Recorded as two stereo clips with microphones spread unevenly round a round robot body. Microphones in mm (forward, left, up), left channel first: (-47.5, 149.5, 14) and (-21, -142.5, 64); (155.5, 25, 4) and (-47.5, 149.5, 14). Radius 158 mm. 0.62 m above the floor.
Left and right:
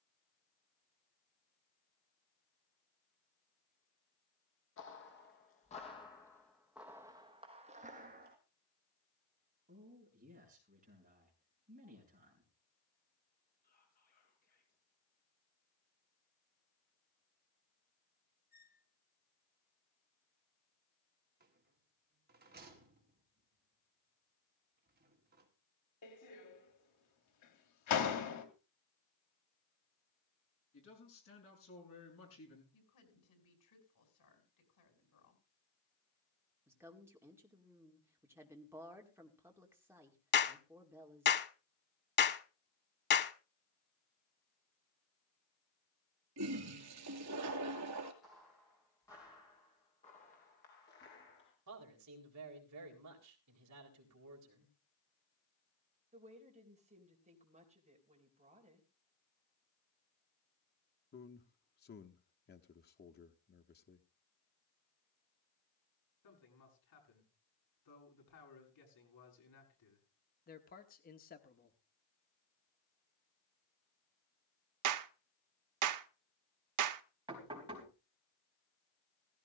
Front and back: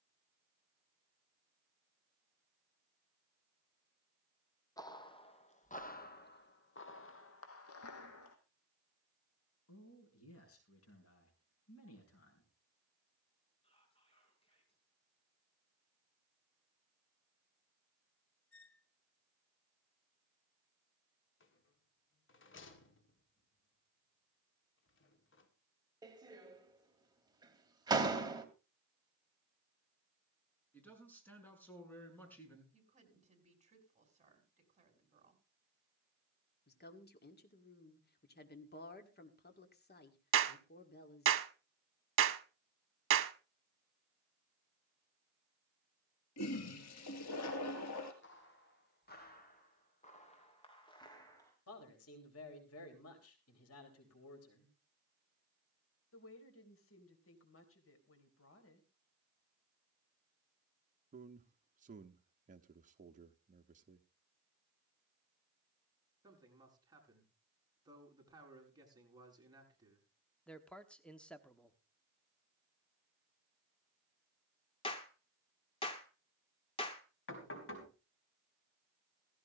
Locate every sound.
4.8 s footsteps: 45° left, 1.7 m; by 8.4 s 30° right, 2.0 m
9.7 s a man speaking: 20° right, 5.5 m
13.6 s whispering: 35° left, 5 m
18.5 s a squeak: straight ahead, 1.0 m
21.4 s a rattle: 25° right, 2 m
26.0 s a door slam: 75° left, 3 m
30.7 s a man speaking: 50° left, 6.5 m
32.7 s a woman speaking: 90° left, 5.5 m
36.7 s a woman speaking: straight ahead, 2.0 m
40.3 s a clap: 135° left, 1.3 m
46.4 s a toilet flushing: 50° right, 2 m
48.2 s footsteps: 5° left, 6 m; by 51.6 s 45° left, 6 m
51.7 s a man speaking: 50° right, 3.5 m
56.1 s a woman speaking: 15° right, 3 m
61.1 s a man speaking: 105° left, 1.0 m
66.2 s a man speaking: 75° left, 6.5 m
70.5 s a man speaking: 50° left, 1.1 m
74.8 s a clap: 100° right, 0.7 m
77.3 s knocking: 5° right, 4.5 m